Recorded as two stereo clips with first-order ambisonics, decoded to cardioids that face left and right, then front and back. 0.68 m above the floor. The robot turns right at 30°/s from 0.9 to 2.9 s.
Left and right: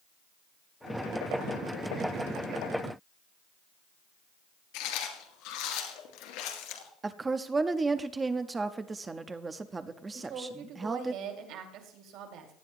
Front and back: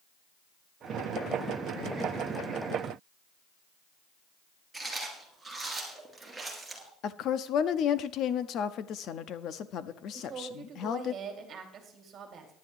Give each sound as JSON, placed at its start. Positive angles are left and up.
{"t": 4.7, "sound": "chewing", "azimuth_deg": 90, "distance_m": 2.5}
{"t": 7.0, "sound": "a woman speaking", "azimuth_deg": -20, "distance_m": 0.7}
{"t": 10.1, "sound": "a woman speaking", "azimuth_deg": -120, "distance_m": 2.5}